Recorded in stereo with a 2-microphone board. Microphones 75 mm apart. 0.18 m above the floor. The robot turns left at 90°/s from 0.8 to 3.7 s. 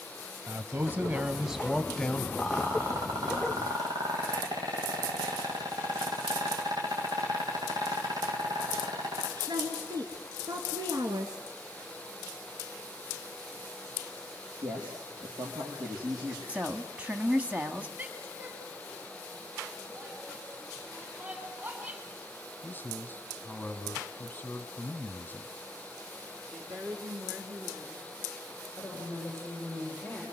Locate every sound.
0.5 s a man speaking: 25° right (ahead or behind), 1.6 m; by 2.3 s 20° left (ahead or behind), 1.6 m
2.4 s a rattle: centre (ahead or behind), 6 m; by 9.3 s 60° right (ahead or behind), 6 m
9.4 s a woman speaking: 60° right (ahead or behind), 2.5 m
14.6 s a man speaking: 80° right, 7.5 m
16.5 s a woman speaking: 20° right (ahead or behind), 1.5 m
18.0 s a woman speaking: 30° right (ahead or behind), 4 m
22.6 s a man speaking: 25° left (ahead or behind), 1.6 m
26.5 s a woman speaking: 45° right (ahead or behind), 3 m
28.8 s a woman speaking: 15° left (ahead or behind), 8 m